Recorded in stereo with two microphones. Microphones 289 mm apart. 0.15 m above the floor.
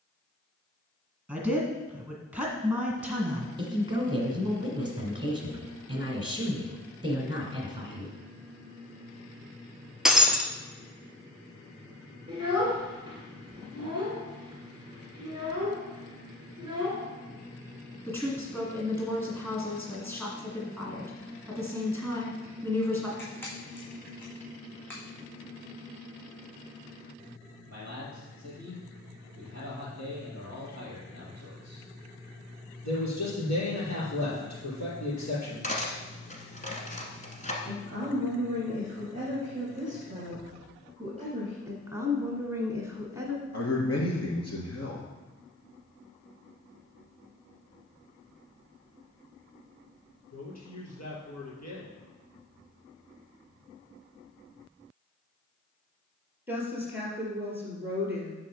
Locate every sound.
1.3 s a woman speaking: 5° right (ahead or behind), 1.7 m
3.6 s a woman speaking: 15° right (ahead or behind), 1.9 m
10.1 s breaking glass: centre (ahead or behind), 0.8 m
12.3 s a child speaking: 20° right (ahead or behind), 1.4 m
18.1 s a woman speaking: 5° left (ahead or behind), 2.0 m
23.2 s a camera shutter: 5° left (ahead or behind), 2.5 m
27.7 s a man speaking: 60° left (ahead or behind), 3 m
32.8 s a man speaking: 65° left (ahead or behind), 3 m
35.6 s cutlery clinking: 25° left (ahead or behind), 1.2 m
37.6 s a woman speaking: 20° right (ahead or behind), 3.5 m
41.7 s a woman speaking: 10° right (ahead or behind), 1.1 m
43.5 s a man speaking: 55° left (ahead or behind), 2.5 m
50.3 s a woman speaking: 65° left (ahead or behind), 3 m
56.5 s a woman speaking: 5° right (ahead or behind), 3 m